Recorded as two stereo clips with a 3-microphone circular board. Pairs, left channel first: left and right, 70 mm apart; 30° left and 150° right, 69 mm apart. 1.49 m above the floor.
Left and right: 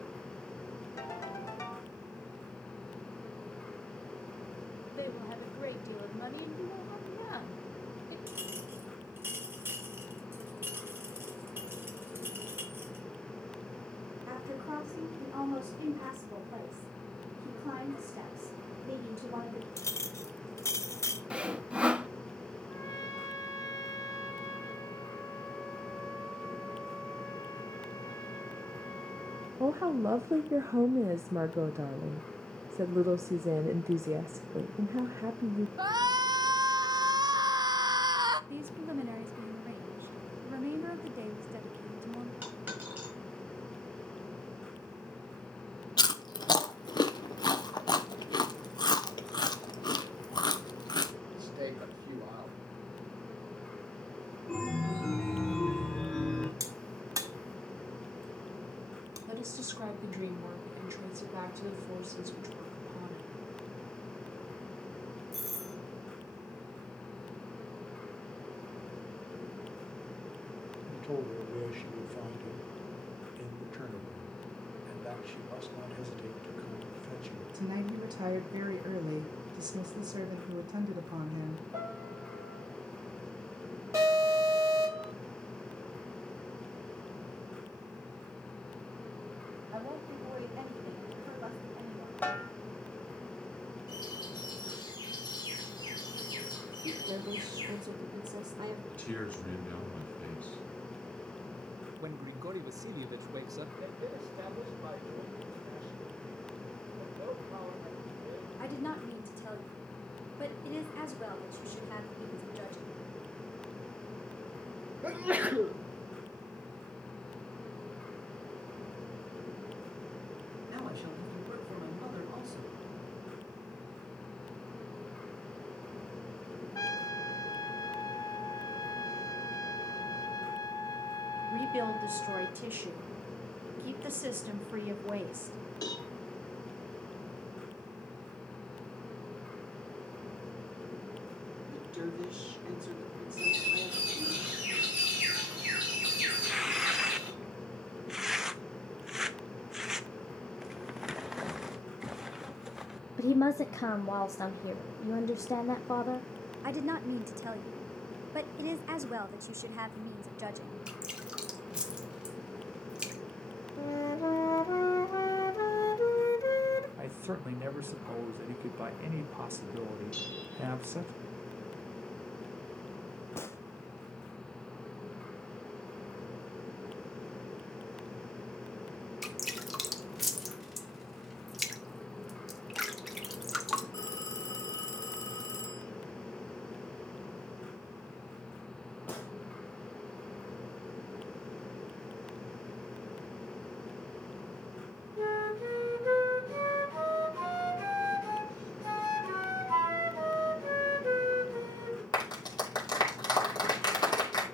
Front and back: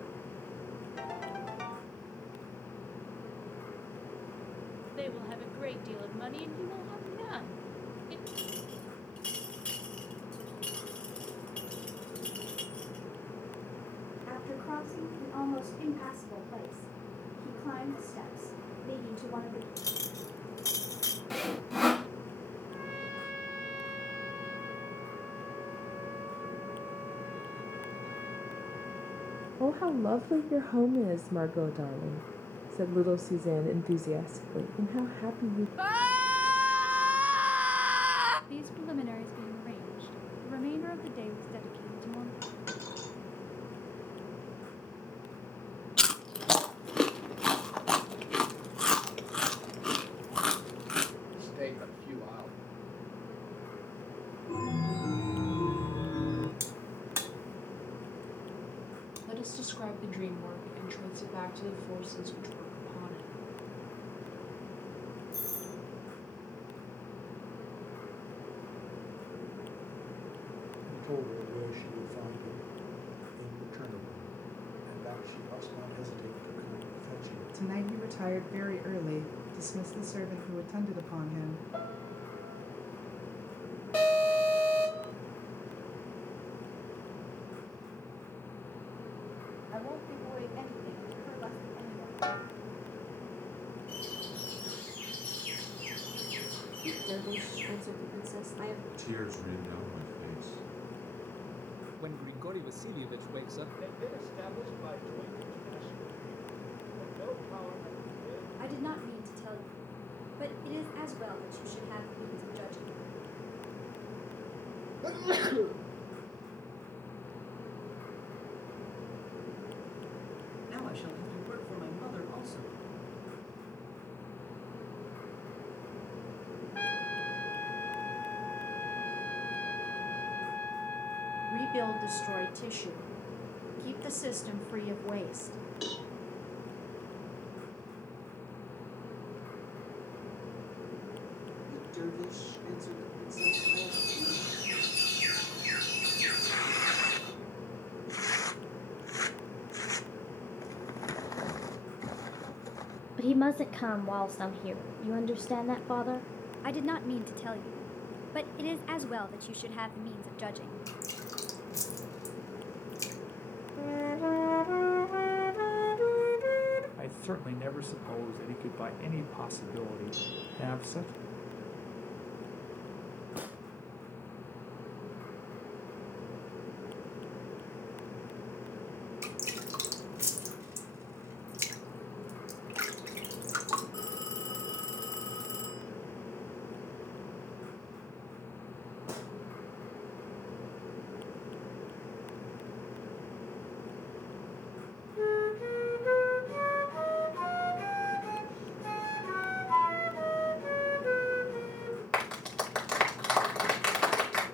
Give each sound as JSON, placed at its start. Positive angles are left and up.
{"t": 1.0, "sound": "a ringtone", "azimuth_deg": 130, "distance_m": 2.0}
{"t": 4.9, "sound": "a woman speaking", "azimuth_deg": 130, "distance_m": 0.8}
{"t": 8.3, "sound": "a clink", "azimuth_deg": -40, "distance_m": 1.2}
{"t": 14.3, "sound": "a woman speaking", "azimuth_deg": -35, "distance_m": 2.5}
{"t": 19.8, "sound": "a clink", "azimuth_deg": 55, "distance_m": 0.7}
{"t": 21.3, "sound": "sawing", "azimuth_deg": -60, "distance_m": 0.5}
{"t": 22.7, "sound": "a trumpet", "azimuth_deg": 140, "distance_m": 3.0}
{"t": 29.6, "sound": "a woman speaking", "azimuth_deg": -120, "distance_m": 0.5}
{"t": 35.8, "sound": "a shout", "azimuth_deg": -80, "distance_m": 0.7}
{"t": 38.5, "sound": "a woman speaking", "azimuth_deg": -40, "distance_m": 0.5}
{"t": 42.4, "sound": "a dropped coin", "azimuth_deg": -25, "distance_m": 5.0}
{"t": 46.0, "sound": "chewing", "azimuth_deg": 110, "distance_m": 0.8}
{"t": 51.3, "sound": "a man speaking", "azimuth_deg": -80, "distance_m": 2.5}
{"t": 54.5, "sound": "a chime", "azimuth_deg": 10, "distance_m": 2.5}
{"t": 56.6, "sound": "a crack", "azimuth_deg": -105, "distance_m": 1.4}
{"t": 59.3, "sound": "a woman speaking", "azimuth_deg": -40, "distance_m": 2.5}
{"t": 65.3, "sound": "a doorbell", "azimuth_deg": 0, "distance_m": 1.4}
{"t": 70.9, "sound": "a man speaking", "azimuth_deg": 170, "distance_m": 2.0}
{"t": 77.5, "sound": "a woman speaking", "azimuth_deg": -90, "distance_m": 1.2}
{"t": 81.7, "sound": "a piano", "azimuth_deg": -50, "distance_m": 4.5}
{"t": 83.9, "sound": "an alarm", "azimuth_deg": -40, "distance_m": 3.5}
{"t": 89.7, "sound": "a woman speaking", "azimuth_deg": -40, "distance_m": 6.5}
{"t": 92.2, "sound": "a snare drum", "azimuth_deg": 25, "distance_m": 2.5}
{"t": 93.9, "sound": "a bird", "azimuth_deg": 95, "distance_m": 2.5}
{"t": 96.8, "sound": "a woman speaking", "azimuth_deg": -95, "distance_m": 0.9}
{"t": 98.9, "sound": "a man speaking", "azimuth_deg": 160, "distance_m": 3.5}
{"t": 102.0, "sound": "a man speaking", "azimuth_deg": -125, "distance_m": 0.6}
{"t": 103.8, "sound": "a man speaking", "azimuth_deg": -55, "distance_m": 6.5}
{"t": 108.6, "sound": "a woman speaking", "azimuth_deg": 155, "distance_m": 2.5}
{"t": 115.0, "sound": "a sneeze", "azimuth_deg": -160, "distance_m": 1.2}
{"t": 120.7, "sound": "a man speaking", "azimuth_deg": -60, "distance_m": 7.0}
{"t": 126.8, "sound": "a trumpet", "azimuth_deg": 90, "distance_m": 0.6}
{"t": 131.5, "sound": "a woman speaking", "azimuth_deg": -30, "distance_m": 1.8}
{"t": 135.8, "sound": "a cowbell", "azimuth_deg": 125, "distance_m": 2.5}
{"t": 141.7, "sound": "a woman speaking", "azimuth_deg": -15, "distance_m": 3.5}
{"t": 143.4, "sound": "a bird", "azimuth_deg": -20, "distance_m": 3.0}
{"t": 146.3, "sound": "tearing paper", "azimuth_deg": -5, "distance_m": 0.6}
{"t": 153.2, "sound": "a woman speaking", "azimuth_deg": 95, "distance_m": 0.5}
{"t": 156.6, "sound": "a woman speaking", "azimuth_deg": -40, "distance_m": 0.5}
{"t": 160.9, "sound": "dripping", "azimuth_deg": -15, "distance_m": 1.1}
{"t": 163.8, "sound": "a flute", "azimuth_deg": 75, "distance_m": 0.6}
{"t": 167.0, "sound": "a man speaking", "azimuth_deg": -35, "distance_m": 1.0}
{"t": 170.1, "sound": "a bell", "azimuth_deg": 165, "distance_m": 3.0}
{"t": 173.4, "sound": "a gunshot", "azimuth_deg": 145, "distance_m": 0.6}
{"t": 179.2, "sound": "dripping", "azimuth_deg": -175, "distance_m": 1.1}
{"t": 183.9, "sound": "a phone ringing", "azimuth_deg": 65, "distance_m": 2.0}
{"t": 189.1, "sound": "a gunshot", "azimuth_deg": 155, "distance_m": 2.0}
{"t": 195.2, "sound": "a flute", "azimuth_deg": -40, "distance_m": 6.5}
{"t": 202.1, "sound": "a clap", "azimuth_deg": 110, "distance_m": 3.0}